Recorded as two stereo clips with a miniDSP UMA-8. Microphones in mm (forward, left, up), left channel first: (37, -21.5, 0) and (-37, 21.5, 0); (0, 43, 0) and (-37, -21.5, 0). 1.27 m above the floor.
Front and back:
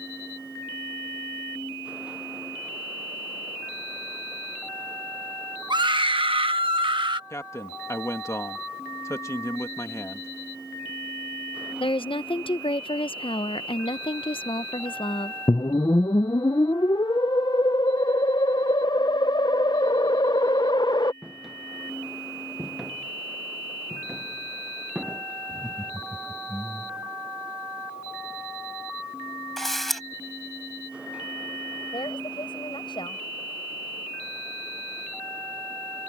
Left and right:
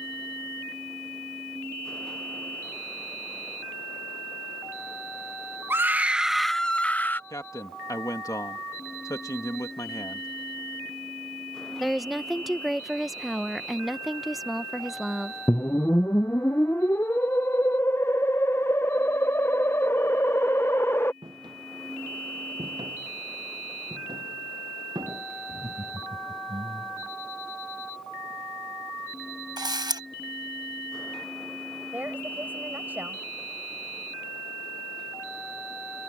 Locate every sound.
5.7 s a scream: straight behind; by 7.2 s 125° left
7.3 s a man speaking: 25° left
11.8 s a woman speaking: 30° right
15.5 s a whoosh: 5° left
21.2 s footsteps: 120° right; by 25.2 s 130° right
25.5 s laughter: 120° right
29.6 s a camera shutter: 120° right
31.9 s a woman speaking: 55° right